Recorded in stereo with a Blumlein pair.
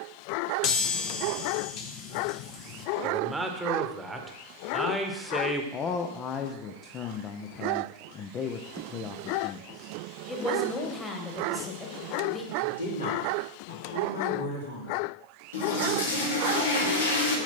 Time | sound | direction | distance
0.6 | a chime | 40° left | 0.8 m
3.0 | a man speaking | 5° right | 1.3 m
5.7 | a man speaking | 25° left | 0.6 m
10.3 | a woman speaking | 10° left | 1.8 m
12.6 | a woman speaking | 70° left | 3.5 m
15.5 | a toilet flushing | 65° left | 1.5 m